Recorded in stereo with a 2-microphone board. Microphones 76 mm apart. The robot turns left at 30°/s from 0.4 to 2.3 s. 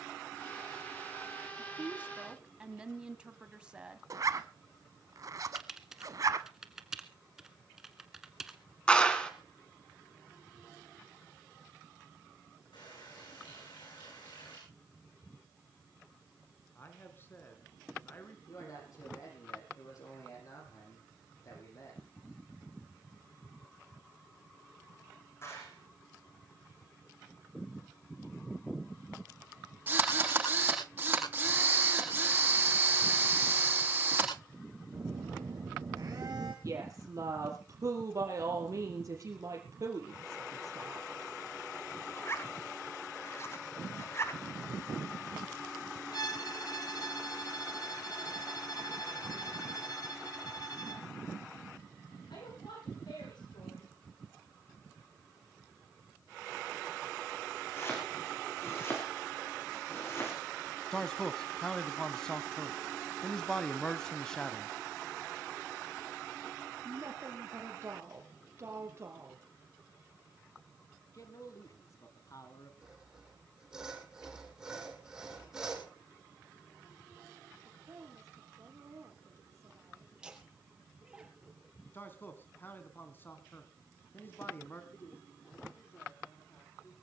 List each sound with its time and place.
1.6 s a woman speaking: 20° right (ahead or behind), 1.5 m; by 4.1 s 10° right (ahead or behind), 1.5 m
4.1 s a zipper: 45° right (ahead or behind), 0.9 m
5.5 s typing on a keyboard: 5° right (ahead or behind), 1.4 m
8.9 s a clap: 15° left (ahead or behind), 2.0 m
12.7 s a running tap: 80° left, 9 m
16.8 s a man speaking: 30° left (ahead or behind), 3 m
18.5 s a man speaking: 50° left (ahead or behind), 7.5 m
25.4 s a clap: 35° left (ahead or behind), 9.5 m
29.9 s a drill: 25° right (ahead or behind), 8 m
34.9 s a phone buzzing: 50° right (ahead or behind), 4 m
36.6 s a woman speaking: 40° right (ahead or behind), 4.5 m
42.2 s a zipper: 35° left (ahead or behind), 1.1 m
46.1 s a violin: 60° left (ahead or behind), 1.4 m
52.3 s a woman speaking: 75° left (ahead or behind), 9.5 m
57.8 s chopping: 35° left (ahead or behind), 5.5 m
60.9 s a man speaking: 10° left (ahead or behind), 1.0 m
66.8 s a woman speaking: 35° right (ahead or behind), 5 m
71.1 s a man speaking: 45° left (ahead or behind), 2.5 m
72.8 s sawing: 10° right (ahead or behind), 7 m
77.7 s a woman speaking: 35° right (ahead or behind), 7.5 m
80.2 s laughter: 10° right (ahead or behind), 4.5 m
81.9 s a man speaking: 25° left (ahead or behind), 2 m
84.9 s a woman speaking: 35° left (ahead or behind), 8.5 m